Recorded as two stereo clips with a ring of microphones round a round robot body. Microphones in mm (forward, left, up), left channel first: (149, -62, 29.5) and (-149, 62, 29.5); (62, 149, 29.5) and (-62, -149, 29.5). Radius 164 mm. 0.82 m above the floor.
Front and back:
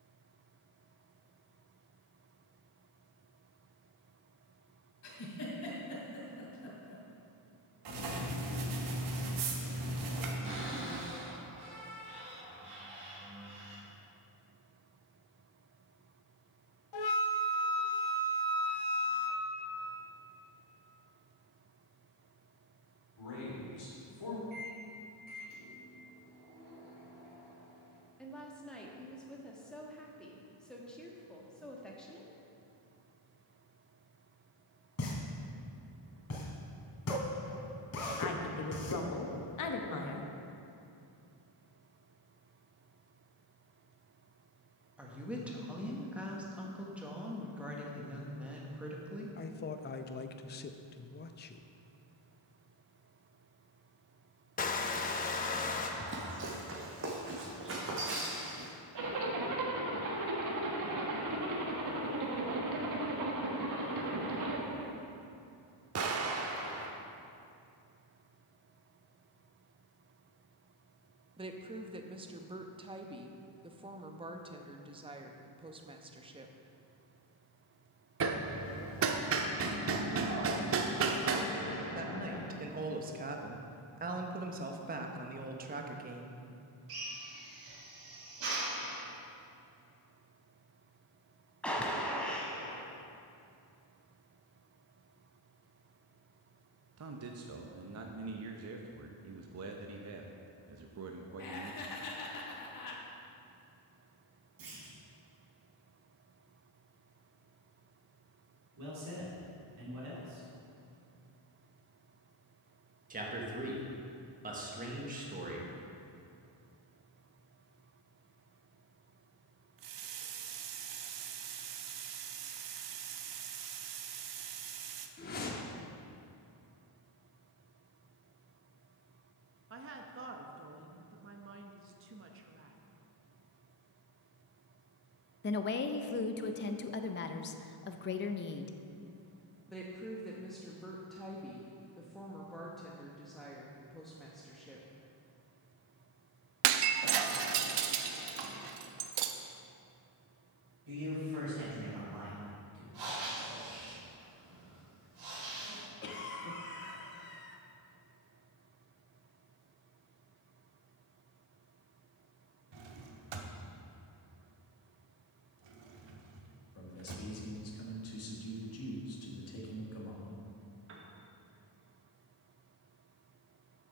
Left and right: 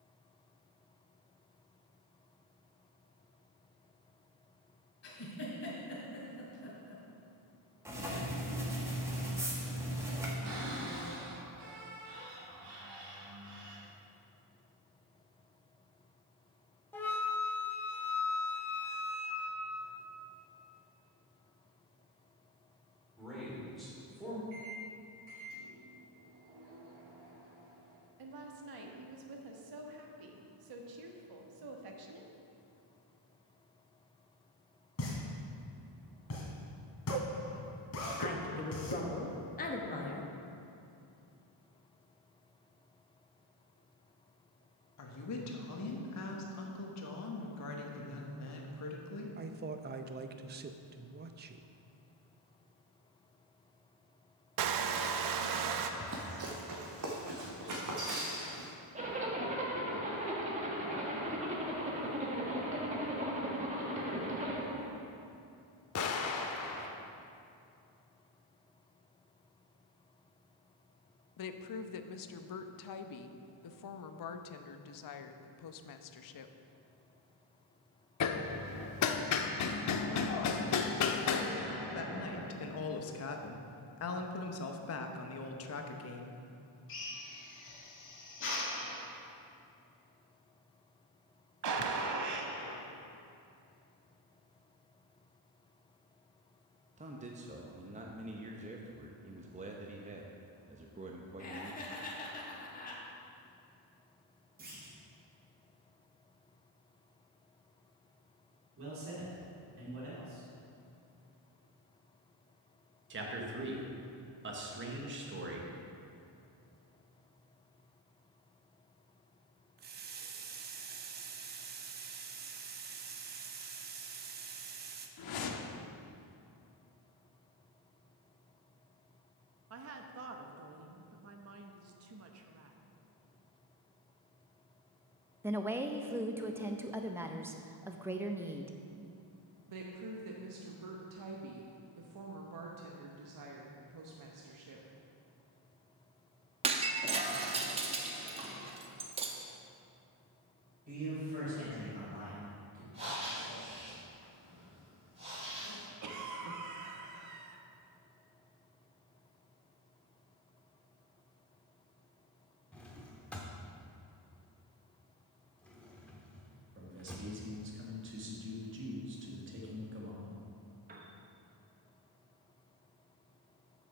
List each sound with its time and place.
5.0 s a giggle: 20° left, 2 m
7.8 s writing: 165° left, 1.4 m
10.4 s a cupboard door: 130° right, 2.5 m
16.9 s a flute: 15° right, 1.1 m
23.2 s a man speaking: 20° right, 3 m
24.5 s a microwave: 140° right, 2 m
28.2 s a woman speaking: 110° right, 1.3 m
35.0 s a pop: 20° left, 2 m
38.2 s a woman speaking: 5° left, 1.1 m
45.0 s a woman speaking: 70° left, 1.4 m
49.4 s a man speaking: 65° right, 0.5 m
54.6 s crushing: 85° right, 0.7 m
56.0 s running footsteps: 155° right, 1.2 m; by 58.7 s 150° right, 4 m
59.0 s a zipper: straight behind, 1.4 m
66.0 s an explosion: 115° left, 0.8 m
71.4 s a woman speaking: 85° left, 0.7 m
78.2 s hammering: 110° left, 0.7 m
82.0 s a woman speaking: 100° left, 0.9 m
86.9 s a drill: 115° left, 2 m
91.6 s a gunshot: 110° right, 0.9 m
97.0 s a man speaking: 175° right, 0.7 m
101.4 s laughter: 5° left, 1.2 m
104.6 s a clunk: 175° right, 3.5 m
108.8 s a man speaking: 160° right, 2.5 m
113.1 s a man speaking: 150° right, 1.3 m
119.8 s a running tap: 175° right, 0.7 m
125.2 s a whoosh: 40° left, 0.8 m
129.7 s a woman speaking: 155° right, 0.8 m
135.4 s a woman speaking: 35° right, 0.6 m
139.7 s a woman speaking: 110° right, 0.9 m
146.6 s breaking glass: 175° left, 0.7 m
150.9 s a man speaking: 175° right, 3.5 m
152.9 s breathing: 175° left, 3.5 m
156.0 s a cough: 80° right, 1.2 m
162.7 s a drawer: 155° left, 0.9 m
166.8 s a man speaking: 60° right, 1.7 m
170.9 s a piano: 165° right, 1.2 m